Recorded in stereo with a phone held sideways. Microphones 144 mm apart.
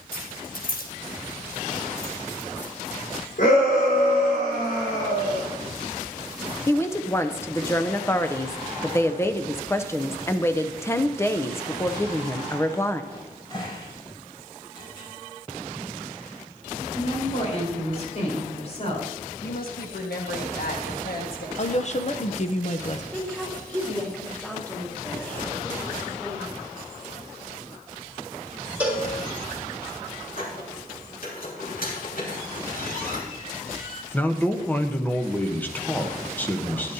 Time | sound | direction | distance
0.1 | keys jangling | 80° left | 2.5 m
3.4 | a shout | 70° left (ahead or behind) | 4 m
6.7 | a woman speaking | 15° left (ahead or behind) | 0.7 m
13.1 | a cupboard door | 30° left (ahead or behind) | 5 m
16.9 | a woman speaking | 45° left (ahead or behind) | 4 m
19.4 | a woman speaking | 80° left | 1.5 m
21.6 | a woman speaking | 50° left (ahead or behind) | 0.7 m
23.1 | a woman speaking | 10° left (ahead or behind) | 2.5 m
28.8 | a cowbell | 10° right (ahead or behind) | 2 m
30.4 | a squeak | 70° left (ahead or behind) | 3 m
34.1 | a man speaking | 10° left (ahead or behind) | 0.9 m